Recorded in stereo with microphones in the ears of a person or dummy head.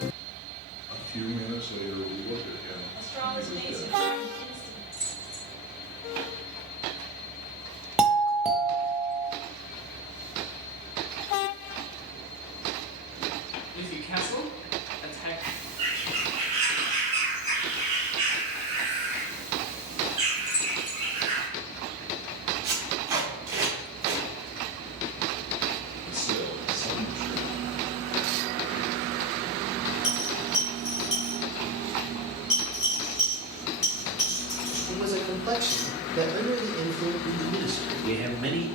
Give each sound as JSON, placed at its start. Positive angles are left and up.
{"t": 0.9, "sound": "a man speaking", "side_deg": 5, "distance_m": 1.1}
{"t": 3.0, "sound": "a woman speaking", "side_deg": 10, "distance_m": 1.8}
{"t": 4.9, "sound": "keys jangling", "side_deg": 25, "distance_m": 0.9}
{"t": 8.0, "sound": "a doorbell", "side_deg": -5, "distance_m": 0.5}
{"t": 13.7, "sound": "a woman speaking", "side_deg": 80, "distance_m": 1.8}
{"t": 15.4, "sound": "a bird", "side_deg": -10, "distance_m": 1.7}
{"t": 20.5, "sound": "keys jangling", "side_deg": 40, "distance_m": 1.2}
{"t": 22.6, "sound": "tape being pulled", "side_deg": -15, "distance_m": 1.1}
{"t": 26.0, "sound": "a man speaking", "side_deg": 65, "distance_m": 1.0}
{"t": 30.0, "sound": "a dropped coin", "side_deg": 25, "distance_m": 1.6}
{"t": 34.9, "sound": "a man speaking", "side_deg": -15, "distance_m": 0.8}
{"t": 37.2, "sound": "a man speaking", "side_deg": 0, "distance_m": 1.0}